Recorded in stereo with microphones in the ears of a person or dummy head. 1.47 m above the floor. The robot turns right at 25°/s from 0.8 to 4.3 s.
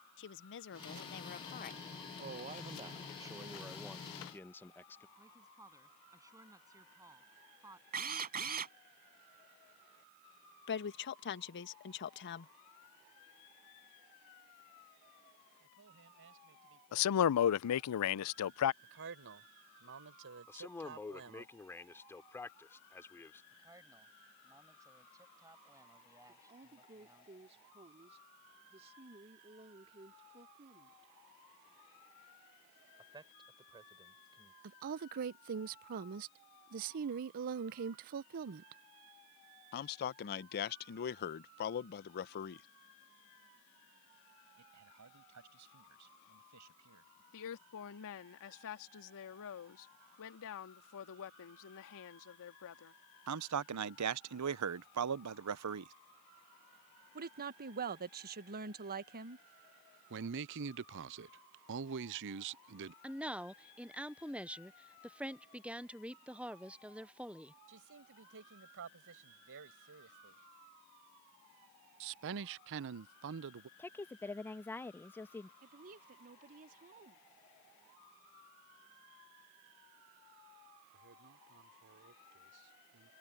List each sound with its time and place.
0.2 s a woman speaking: 55° left (ahead or behind); by 1.9 s 30° left (ahead or behind)
2.2 s a man speaking: 45° right; by 5.1 s 10° left
5.2 s a woman speaking: 20° right (ahead or behind)
7.9 s a drill: 45° right (ahead or behind)
10.7 s a woman speaking: 50° left (ahead or behind)
15.6 s a man speaking: 65° right (ahead or behind)
16.9 s a man speaking: 70° left (ahead or behind)
18.8 s a man speaking: 65° right (ahead or behind)
20.5 s a man speaking: 10° left (ahead or behind)
23.5 s a man speaking: 15° right (ahead or behind)
26.3 s a woman speaking: 30° right (ahead or behind)
33.0 s a man speaking: 25° right (ahead or behind)
34.6 s a woman speaking: 45° right (ahead or behind)
39.7 s a man speaking: 50° left (ahead or behind)
44.6 s a man speaking: 85° right
47.3 s a woman speaking: 65° left (ahead or behind)
53.3 s a man speaking: 85° right
57.1 s a woman speaking: 45° right (ahead or behind)
60.1 s a man speaking: 60° right (ahead or behind)
63.0 s a woman speaking: 5° right (ahead or behind)
67.7 s a man speaking: 65° right (ahead or behind)
72.0 s a man speaking: 55° right (ahead or behind)
73.8 s a woman speaking: 10° left (ahead or behind)
75.6 s a woman speaking: 40° right (ahead or behind)
80.9 s a man speaking: 55° right (ahead or behind)